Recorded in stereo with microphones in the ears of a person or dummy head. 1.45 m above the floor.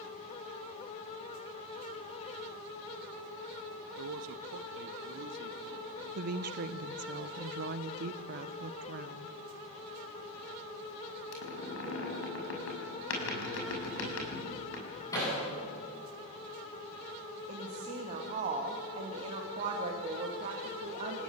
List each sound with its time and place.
4.0 s a man speaking: 75° right (ahead or behind), 1.1 m; by 6.7 s 65° right (ahead or behind), 4.5 m
6.2 s a woman speaking: 55° right (ahead or behind), 1.1 m
11.3 s a squeak: 80° left, 6 m
15.1 s hammering: 20° left (ahead or behind), 8.5 m
17.5 s a woman speaking: 35° right (ahead or behind), 2 m